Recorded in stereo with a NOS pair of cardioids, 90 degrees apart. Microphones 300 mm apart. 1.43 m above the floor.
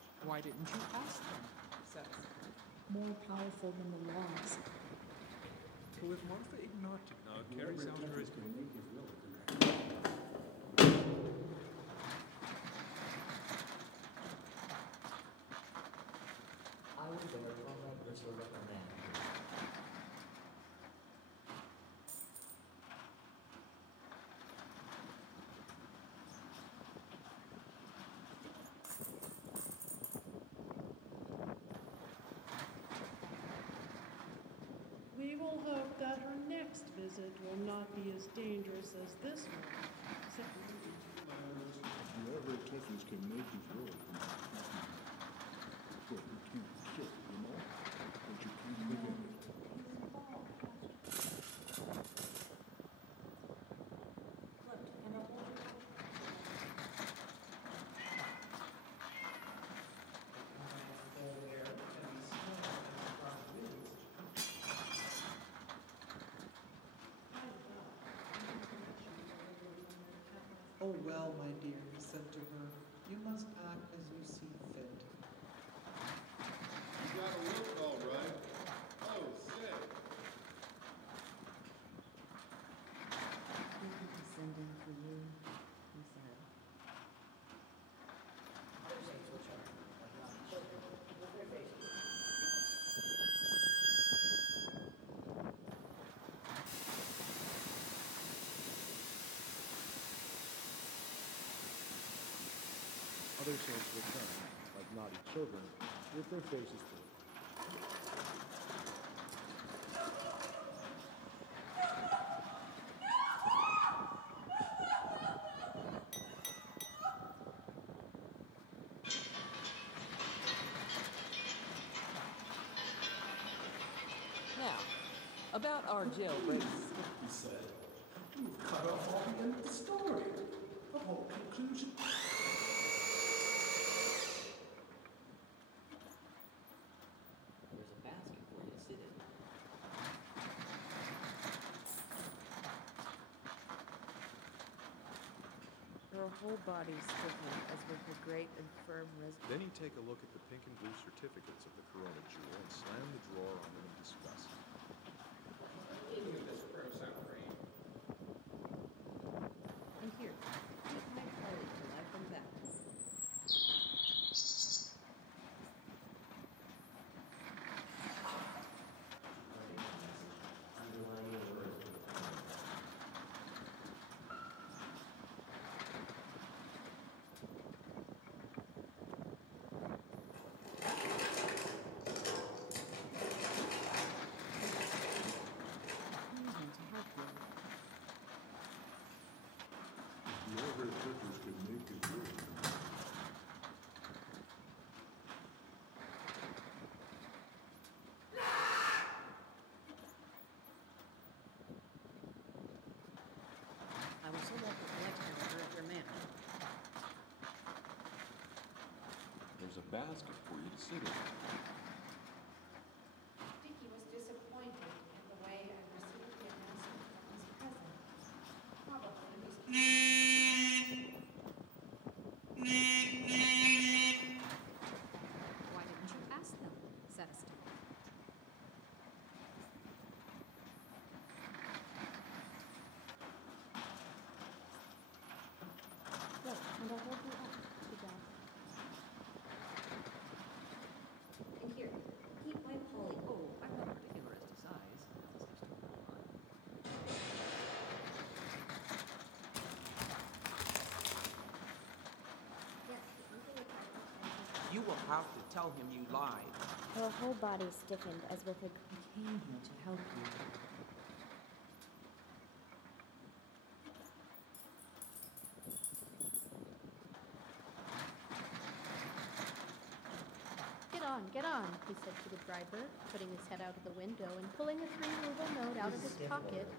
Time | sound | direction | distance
0.2 | a woman speaking | 65° right | 0.6 m
2.9 | a woman speaking | 35° right | 1.6 m
4.7 | footsteps | 35° left | 7.5 m
6.0 | a man speaking | 45° left | 1.2 m
7.3 | a man speaking | 15° right | 3 m
9.5 | a door slam | 50° left | 1.3 m
17.0 | a man speaking | 20° left | 4.5 m
22.1 | a dropped coin | 40° right | 3 m
28.8 | a dropped coin | 10° right | 3 m
35.1 | a woman speaking | 25° right | 2.0 m
40.5 | a man speaking | 70° left | 4 m
42.0 | a man speaking | 25° left | 1.8 m
48.7 | a woman speaking | 10° right | 7.5 m
51.0 | cutlery clinking | 65° right | 2 m
54.6 | a woman speaking | 60° right | 3.5 m
58.0 | a cat meowing | 50° left | 5.5 m
60.3 | a woman speaking | 65° left | 5.5 m
64.4 | dishes clattering | 10° right | 7 m
67.3 | a woman speaking | 30° left | 8.5 m
70.8 | a woman speaking | 20° right | 3 m
76.9 | a man speaking | 45° right | 3 m
83.7 | a woman speaking | 45° right | 1.2 m
88.8 | a man speaking | 25° right | 7.5 m
91.8 | a violin | 20° right | 1.5 m
96.7 | a hiss | 70° left | 8 m
103.4 | a man speaking | 20° right | 0.8 m
107.1 | a drawer | 15° right | 2 m
109.9 | a scream | 30° right | 4.5 m
116.1 | a clink | straight ahead | 4 m
119.0 | a chime | 20° left | 7.5 m
124.6 | a woman speaking | 15° left | 0.6 m
126.0 | a man speaking | 45° right | 3.5 m
132.0 | a blender | 70° right | 5 m
137.8 | a man speaking | 20° right | 4 m
141.8 | a dropped coin | 20° left | 6 m
146.1 | a woman speaking | 40° left | 0.5 m
149.5 | a man speaking | 60° left | 0.7 m
155.6 | a man speaking | 45° left | 8.5 m
160.0 | a woman speaking | 25° left | 2 m
162.7 | a bird | 30° left | 0.7 m
167.9 | a splash | 15° right | 6.5 m
169.3 | a man speaking | 55° left | 8.5 m
174.3 | a piano | 5° left | 2.5 m
180.3 | a drawer | 30° left | 4.5 m
186.1 | a woman speaking | 65° right | 0.9 m
190.2 | a man speaking | 10° left | 3 m
191.9 | a zipper | straight ahead | 4 m
198.3 | a scream | 55° left | 6.5 m
204.2 | a man speaking | 45° right | 1.5 m
209.6 | a man speaking | 20° left | 1.7 m
213.6 | a woman speaking | 30° right | 7 m
219.7 | a car horn | 60° right | 4.5 m
225.7 | a woman speaking | 55° right | 1.4 m
229.8 | tapping | 50° right | 2.5 m
236.4 | a woman speaking | 10° left | 1.0 m
241.6 | a woman speaking | 25° left | 5.5 m
243.3 | a man speaking | 60° right | 1.3 m
246.8 | an explosion | 40° left | 10 m
249.5 | a crack | 65° left | 1.7 m
252.9 | a woman speaking | 40° right | 1.9 m
254.7 | a woman speaking | 60° right | 1.2 m
256.9 | a woman speaking | 20° left | 0.5 m
258.9 | a woman speaking | 55° right | 1.6 m
264.5 | keys jangling | 50° left | 5.5 m
270.9 | a woman speaking | straight ahead | 1.1 m
275.8 | a man speaking | 25° left | 5.5 m